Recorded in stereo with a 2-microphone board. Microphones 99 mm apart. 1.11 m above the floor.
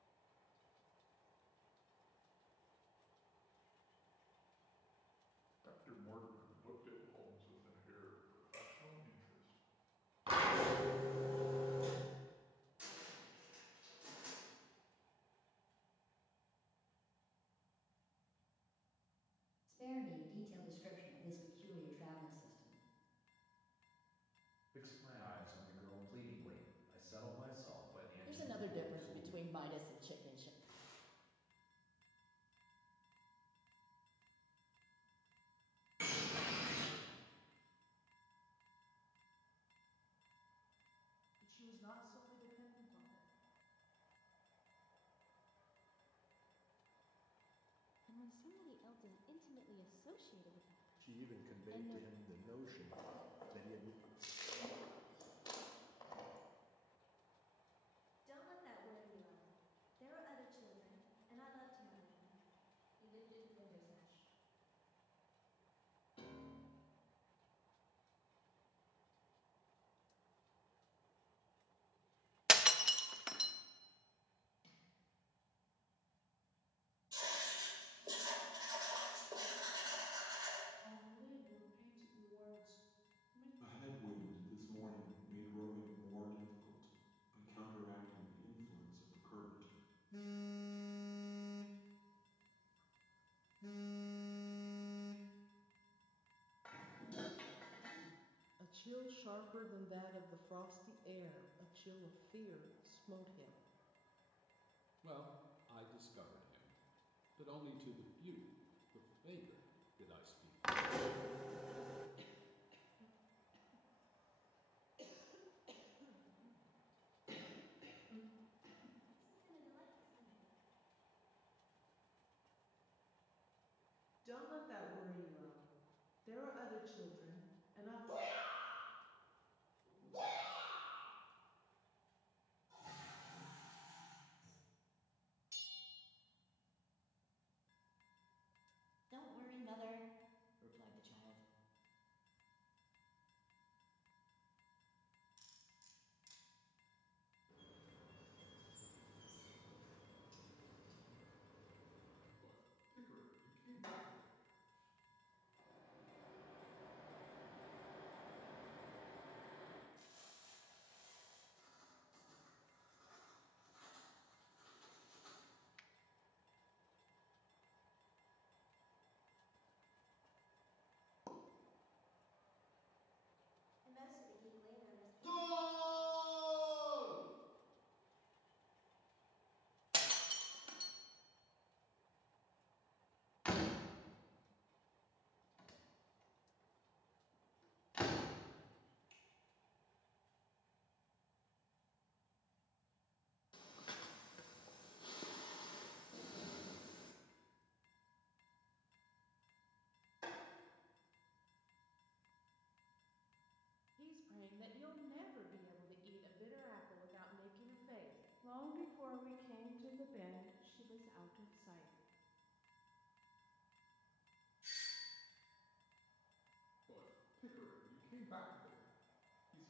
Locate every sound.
5.6 s a man speaking: 40° left (ahead or behind), 1.7 m; by 9.5 s 5° right (ahead or behind), 6.5 m
8.5 s a finger snap: 30° right (ahead or behind), 3 m
10.3 s a drill: 75° right (ahead or behind), 4 m
12.8 s a cupboard door: 15° right (ahead or behind), 3 m
19.7 s a woman speaking: centre (ahead or behind), 5 m
24.7 s a man speaking: 30° right (ahead or behind), 3.5 m
28.3 s a woman speaking: 55° right (ahead or behind), 1.1 m
30.6 s tearing paper: 40° left (ahead or behind), 2.5 m
36.0 s a bird: 25° right (ahead or behind), 1.4 m
41.4 s a woman speaking: 35° left (ahead or behind), 2 m
48.1 s a woman speaking: 50° left (ahead or behind), 0.7 m
51.0 s a man speaking: 40° right (ahead or behind), 1.2 m
52.9 s a splash: 45° left (ahead or behind), 1.8 m
58.3 s a woman speaking: 5° left (ahead or behind), 2 m
63.0 s a woman speaking: 40° right (ahead or behind), 4.5 m
66.2 s a piano: 65° left (ahead or behind), 1.2 m
72.5 s breaking glass: 5° right (ahead or behind), 0.5 m
74.6 s crushing: 80° left, 2 m
77.1 s writing: 45° right (ahead or behind), 1.7 m
80.8 s a woman speaking: 70° right (ahead or behind), 5 m
83.6 s a man speaking: 40° left (ahead or behind), 4 m
90.1 s a phone buzzing: 40° left (ahead or behind), 0.8 m
96.7 s dishes clattering: 10° left (ahead or behind), 0.8 m
98.6 s a woman speaking: 60° right (ahead or behind), 1.0 m
105.0 s a man speaking: 70° right (ahead or behind), 1.1 m
110.6 s a drill: 5° right (ahead or behind), 0.8 m
112.2 s a cough: 70° right (ahead or behind), 1.6 m
117.3 s a cough: 35° right (ahead or behind), 3 m
119.2 s a woman speaking: 25° right (ahead or behind), 4 m
124.2 s a woman speaking: centre (ahead or behind), 1.7 m
128.1 s a shout: 80° right, 3 m
132.7 s a toilet flushing: 35° right (ahead or behind), 3 m
135.5 s a bell: 30° right (ahead or behind), 0.5 m
139.1 s a man speaking: 65° right (ahead or behind), 1.8 m
145.4 s cutlery clinking: 45° right (ahead or behind), 1.4 m
147.5 s a squeak: 55° left (ahead or behind), 4 m
152.4 s a man speaking: 80° left, 3.5 m
153.8 s boiling: 35° left (ahead or behind), 5 m
160.0 s frying: 50° right (ahead or behind), 3 m
161.6 s writing: 10° right (ahead or behind), 3.5 m
165.8 s a finger snap: 10° left (ahead or behind), 0.6 m
171.3 s a pop: 30° right (ahead or behind), 1.0 m
173.8 s a woman speaking: 40° right (ahead or behind), 3 m
175.2 s a shout: 75° left (ahead or behind), 4 m
179.9 s breaking glass: 60° right (ahead or behind), 1.0 m
183.4 s a door slam: 15° left (ahead or behind), 1.7 m
189.1 s a finger snap: 60° right (ahead or behind), 1.6 m
193.5 s breathing: 55° left (ahead or behind), 0.9 m
196.1 s a snare drum: 75° left (ahead or behind), 3.5 m
200.2 s boiling: 45° right (ahead or behind), 5 m
204.0 s a woman speaking: 55° right (ahead or behind), 1.4 m
208.4 s a woman speaking: 20° right (ahead or behind), 1.0 m
214.6 s a doorbell: 25° right (ahead or behind), 5 m
216.9 s a man speaking: 75° left (ahead or behind), 1.9 m